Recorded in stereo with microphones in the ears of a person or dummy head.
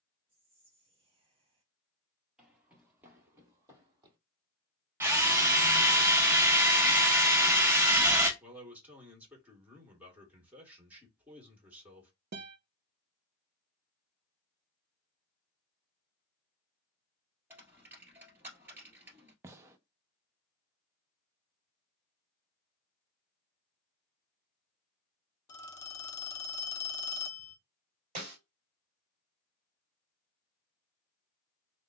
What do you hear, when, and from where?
0.3 s whispering: 30° right (ahead or behind), 0.5 m
2.4 s footsteps: 5° right (ahead or behind), 1.4 m; by 4.2 s 20° right (ahead or behind), 2 m
5.0 s a drill: 10° right (ahead or behind), 0.6 m
8.4 s a man speaking: 10° right (ahead or behind), 1.7 m
12.3 s a guitar: 55° right (ahead or behind), 0.6 m
17.5 s a dropped coin: 10° right (ahead or behind), 1.6 m
19.4 s a gunshot: 10° right (ahead or behind), 0.5 m
25.5 s a phone ringing: 20° left (ahead or behind), 0.5 m
28.1 s a snare drum: 45° right (ahead or behind), 1.9 m